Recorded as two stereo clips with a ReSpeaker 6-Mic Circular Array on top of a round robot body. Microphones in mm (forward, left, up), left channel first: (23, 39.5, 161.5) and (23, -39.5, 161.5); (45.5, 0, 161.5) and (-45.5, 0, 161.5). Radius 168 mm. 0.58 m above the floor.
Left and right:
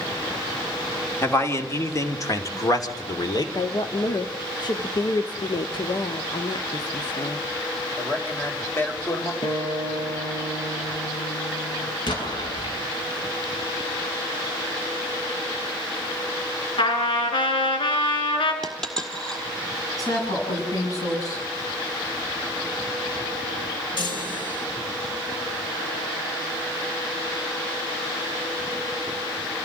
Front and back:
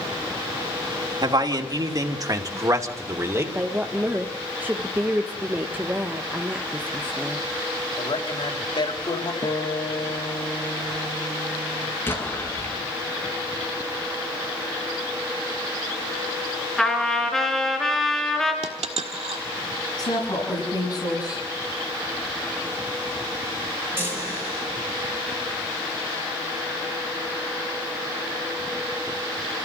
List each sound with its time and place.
1.2 s a man speaking: 145° left, 2.5 m; by 3.5 s 120° left, 3 m
3.5 s a woman speaking: 110° left, 1.3 m
8.0 s a man speaking: 30° left, 4 m
9.4 s a guitar: 55° left, 2.5 m
12.1 s an explosion: 65° left, 7 m
16.8 s a trumpet: 85° left, 4 m
18.6 s a dropped coin: 175° left, 1.9 m
20.0 s a woman speaking: 45° left, 8 m
24.0 s a chime: 115° left, 5.5 m